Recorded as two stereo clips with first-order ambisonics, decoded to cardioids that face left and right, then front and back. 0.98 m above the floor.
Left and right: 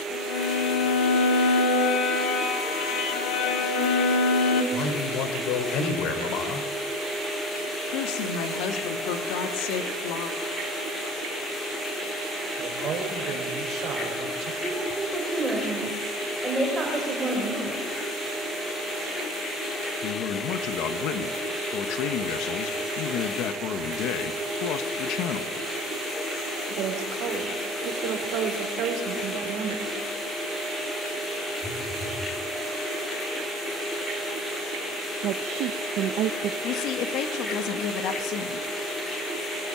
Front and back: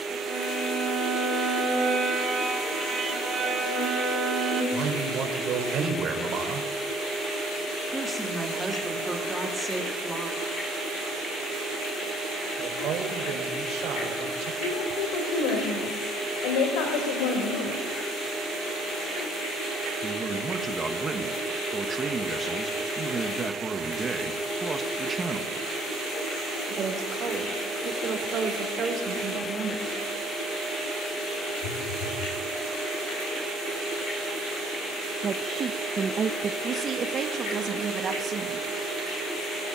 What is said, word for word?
Why do you want to go anywhere, Mamma? Bruce and my husband, for God's sake, fly. They've all been inside. And they thought this was one of them. We learned much about Britain, for trading vessels, even at that early day, crossed the channel. But it's cold. This little clothes are frozen in that moment. Like heat from oak. But you see, if Rachel doesn't give it up soon,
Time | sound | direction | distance
0.1 | a violin | 105° left | 4.5 m
4.7 | a man speaking | 125° left | 3.5 m
7.9 | a woman speaking | 100° left | 1.8 m
12.6 | a man speaking | 140° right | 3.5 m
14.6 | a woman speaking | 10° right | 3.5 m
20.0 | a man speaking | 110° left | 1.4 m
26.7 | a woman speaking | 120° right | 3.5 m
31.6 | a phone buzzing | 5° left | 3.5 m
35.2 | a woman speaking | 120° right | 0.6 m
36.6 | a woman speaking | 120° left | 1.6 m